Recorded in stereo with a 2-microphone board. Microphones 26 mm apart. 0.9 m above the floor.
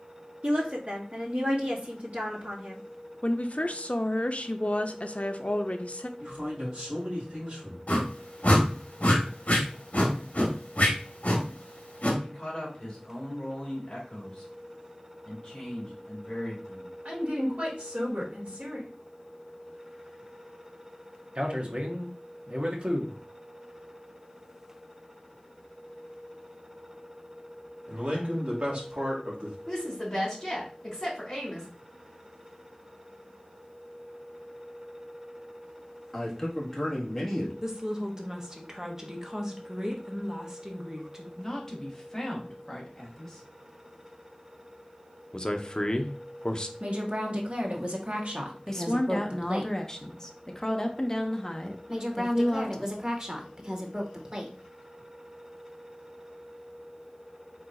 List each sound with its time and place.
0.4 s a woman speaking: 65° right (ahead or behind), 1.8 m
3.2 s a woman speaking: 60° left (ahead or behind), 0.5 m
6.2 s a man speaking: 30° right (ahead or behind), 2.5 m
7.9 s a whoosh: 70° left (ahead or behind), 1.3 m
12.2 s a man speaking: 30° left (ahead or behind), 2.5 m
17.1 s a woman speaking: 60° right (ahead or behind), 3 m
21.4 s a man speaking: 55° right (ahead or behind), 1.1 m
27.9 s a man speaking: 55° right (ahead or behind), 1.8 m
29.7 s a woman speaking: 25° left (ahead or behind), 3 m
36.1 s a man speaking: 15° left (ahead or behind), 1.7 m
37.6 s a woman speaking: 20° right (ahead or behind), 0.8 m
41.4 s a woman speaking: 20° left (ahead or behind), 1.4 m
45.3 s a man speaking: 30° left (ahead or behind), 0.5 m
46.8 s a woman speaking: 55° right (ahead or behind), 1.1 m
48.7 s a woman speaking: 20° left (ahead or behind), 0.6 m
51.9 s a woman speaking: 35° right (ahead or behind), 1.1 m